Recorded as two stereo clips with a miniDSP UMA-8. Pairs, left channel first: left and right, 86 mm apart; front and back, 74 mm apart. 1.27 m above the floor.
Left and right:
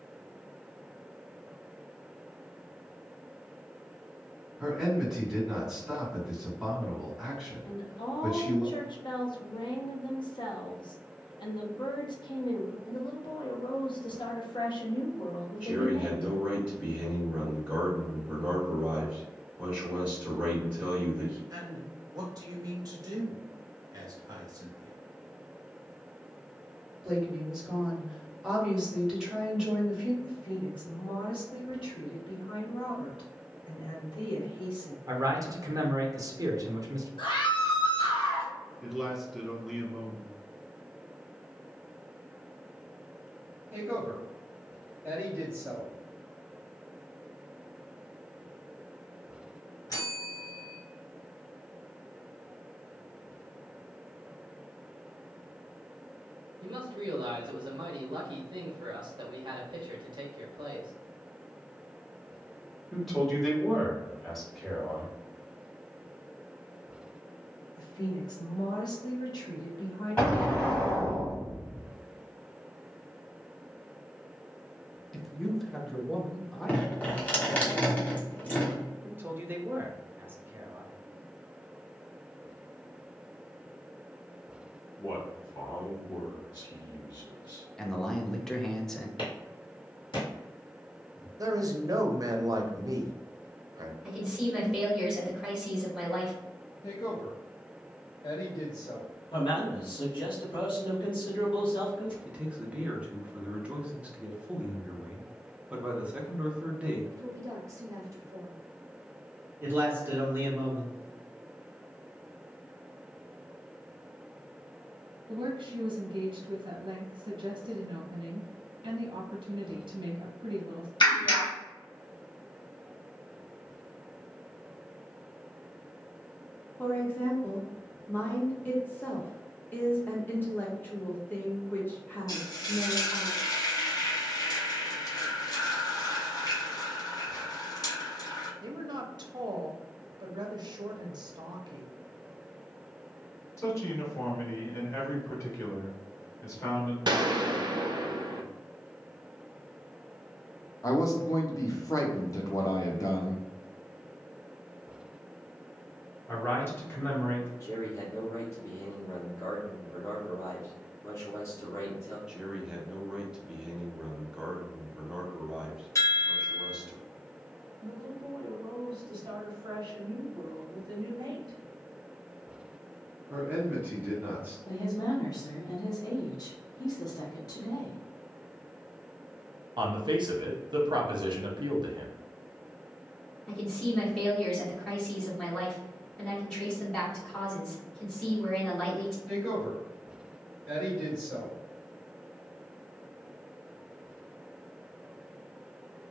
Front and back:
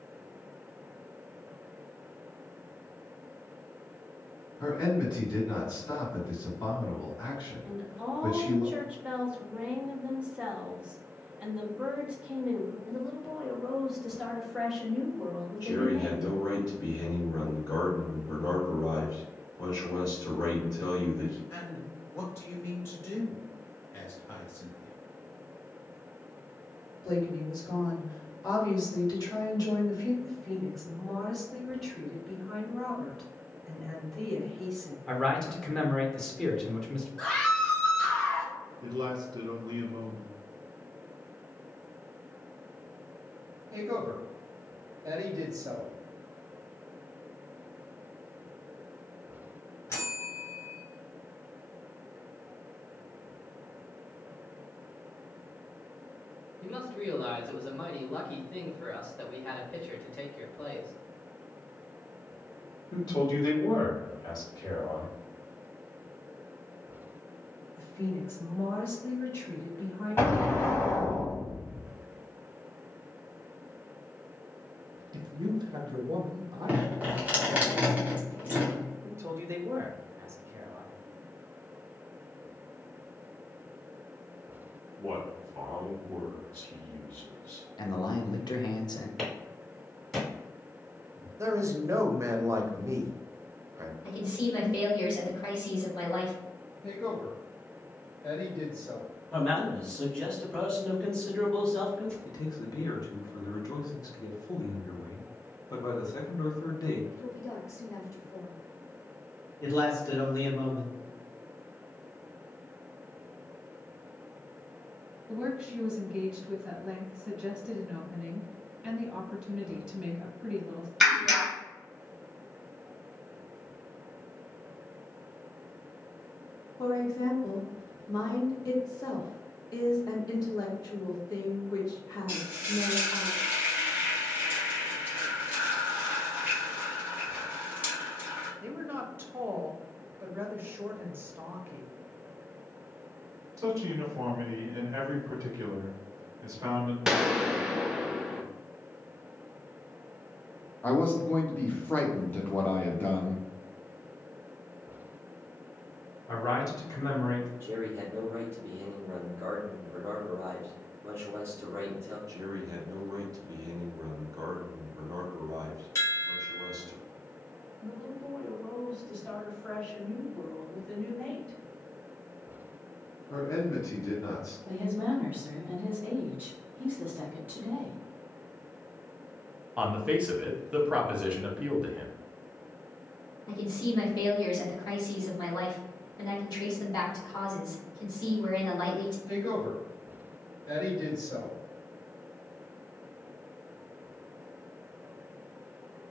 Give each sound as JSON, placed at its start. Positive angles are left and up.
{"t": 4.6, "sound": "a man speaking", "azimuth_deg": -5, "distance_m": 1.8}
{"t": 7.7, "sound": "a woman speaking", "azimuth_deg": 110, "distance_m": 0.7}
{"t": 12.9, "sound": "a woman speaking", "azimuth_deg": 95, "distance_m": 0.9}
{"t": 15.6, "sound": "a man speaking", "azimuth_deg": 0, "distance_m": 1.4}
{"t": 21.5, "sound": "a man speaking", "azimuth_deg": -50, "distance_m": 1.2}
{"t": 27.0, "sound": "a woman speaking", "azimuth_deg": -10, "distance_m": 1.5}
{"t": 30.2, "sound": "a woman speaking", "azimuth_deg": 90, "distance_m": 1.4}
{"t": 35.1, "sound": "a man speaking", "azimuth_deg": -75, "distance_m": 0.7}
{"t": 37.2, "sound": "a scream", "azimuth_deg": 80, "distance_m": 1.0}
{"t": 38.8, "sound": "a man speaking", "azimuth_deg": 180, "distance_m": 0.8}
{"t": 43.7, "sound": "a woman speaking", "azimuth_deg": -160, "distance_m": 0.7}
{"t": 49.9, "sound": "a bell", "azimuth_deg": 50, "distance_m": 1.1}
{"t": 56.6, "sound": "a man speaking", "azimuth_deg": -70, "distance_m": 0.9}
{"t": 62.9, "sound": "a man speaking", "azimuth_deg": 0, "distance_m": 1.2}
{"t": 67.8, "sound": "a woman speaking", "azimuth_deg": 55, "distance_m": 1.2}
{"t": 70.2, "sound": "an explosion", "azimuth_deg": 25, "distance_m": 1.3}
{"t": 75.1, "sound": "a man speaking", "azimuth_deg": 175, "distance_m": 0.7}
{"t": 76.7, "sound": "dripping", "azimuth_deg": 140, "distance_m": 0.9}
{"t": 79.0, "sound": "a man speaking", "azimuth_deg": -145, "distance_m": 0.5}
{"t": 85.0, "sound": "a man speaking", "azimuth_deg": 65, "distance_m": 1.4}
{"t": 87.8, "sound": "a man speaking", "azimuth_deg": 5, "distance_m": 0.6}
{"t": 89.2, "sound": "a clap", "azimuth_deg": 90, "distance_m": 1.8}
{"t": 91.4, "sound": "a man speaking", "azimuth_deg": -135, "distance_m": 0.5}
{"t": 94.0, "sound": "a woman speaking", "azimuth_deg": -5, "distance_m": 1.6}
{"t": 96.8, "sound": "a woman speaking", "azimuth_deg": 65, "distance_m": 0.7}
{"t": 99.3, "sound": "a man speaking", "azimuth_deg": 80, "distance_m": 1.1}
{"t": 102.2, "sound": "a man speaking", "azimuth_deg": -15, "distance_m": 0.8}
{"t": 107.1, "sound": "a woman speaking", "azimuth_deg": -45, "distance_m": 1.0}
{"t": 109.6, "sound": "a man speaking", "azimuth_deg": -30, "distance_m": 1.1}
{"t": 115.3, "sound": "a woman speaking", "azimuth_deg": -95, "distance_m": 0.8}
{"t": 121.0, "sound": "a clap", "azimuth_deg": 90, "distance_m": 1.6}
{"t": 126.8, "sound": "a woman speaking", "azimuth_deg": 25, "distance_m": 1.0}
{"t": 132.3, "sound": "frying", "azimuth_deg": 120, "distance_m": 0.8}
{"t": 138.6, "sound": "a woman speaking", "azimuth_deg": -120, "distance_m": 0.6}
{"t": 143.6, "sound": "a man speaking", "azimuth_deg": 140, "distance_m": 1.1}
{"t": 147.1, "sound": "a gunshot", "azimuth_deg": -100, "distance_m": 0.5}
{"t": 150.8, "sound": "a man speaking", "azimuth_deg": 55, "distance_m": 0.7}
{"t": 156.3, "sound": "a man speaking", "azimuth_deg": 25, "distance_m": 1.1}
{"t": 157.6, "sound": "a man speaking", "azimuth_deg": 135, "distance_m": 0.7}
{"t": 162.3, "sound": "a man speaking", "azimuth_deg": -170, "distance_m": 0.8}
{"t": 165.9, "sound": "a chime", "azimuth_deg": 40, "distance_m": 1.0}
{"t": 167.8, "sound": "a woman speaking", "azimuth_deg": -75, "distance_m": 1.1}
{"t": 173.3, "sound": "a man speaking", "azimuth_deg": -30, "distance_m": 0.7}
{"t": 174.7, "sound": "a woman speaking", "azimuth_deg": 120, "distance_m": 0.9}
{"t": 179.8, "sound": "a man speaking", "azimuth_deg": -105, "distance_m": 0.7}
{"t": 183.5, "sound": "a woman speaking", "azimuth_deg": 5, "distance_m": 1.2}
{"t": 189.3, "sound": "a woman speaking", "azimuth_deg": 0, "distance_m": 1.5}